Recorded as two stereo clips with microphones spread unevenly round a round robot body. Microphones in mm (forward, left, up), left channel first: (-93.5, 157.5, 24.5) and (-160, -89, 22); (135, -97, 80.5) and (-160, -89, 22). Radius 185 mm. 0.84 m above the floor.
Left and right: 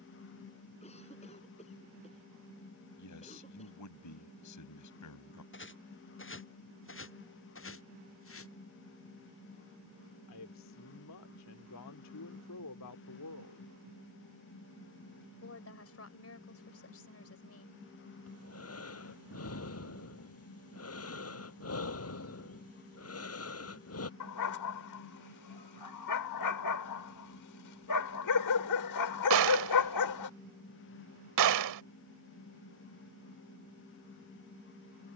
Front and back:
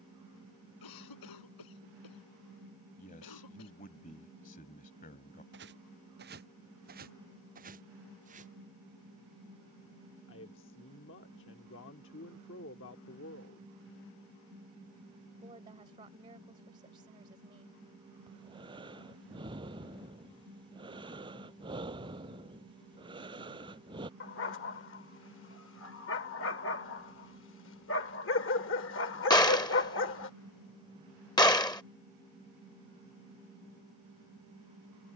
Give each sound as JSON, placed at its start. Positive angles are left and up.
{"t": 0.8, "sound": "a cough", "azimuth_deg": 0}
{"t": 3.0, "sound": "a man speaking", "azimuth_deg": 70}
{"t": 5.5, "sound": "footsteps", "azimuth_deg": 115}
{"t": 10.3, "sound": "a man speaking", "azimuth_deg": 55}
{"t": 15.4, "sound": "a woman speaking", "azimuth_deg": 100}
{"t": 18.3, "sound": "breathing", "azimuth_deg": 100}
{"t": 24.2, "sound": "a dog barking", "azimuth_deg": 55}
{"t": 29.3, "sound": "a gunshot", "azimuth_deg": -80}